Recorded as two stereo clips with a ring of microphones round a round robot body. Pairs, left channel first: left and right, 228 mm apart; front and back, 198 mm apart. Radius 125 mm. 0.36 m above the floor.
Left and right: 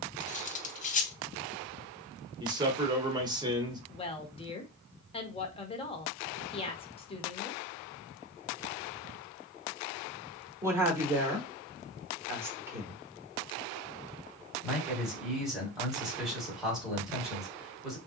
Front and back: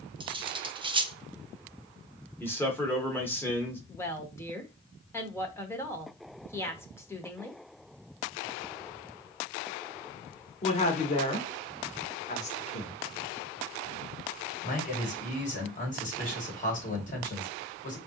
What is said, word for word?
He suffered over my sins. Well, dear, and what of it all? He asked soothingly. What have you there? Asked the king. Mike, at his ease and unsuspicious of hostile intentions, was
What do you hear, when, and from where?
0.2 s cutlery clinking: 125° left, 0.6 m
2.4 s a man speaking: 60° right, 1.0 m
3.9 s a woman speaking: 60° left, 0.9 m
10.6 s a woman speaking: 20° right, 1.3 m
14.6 s a man speaking: 5° right, 1.8 m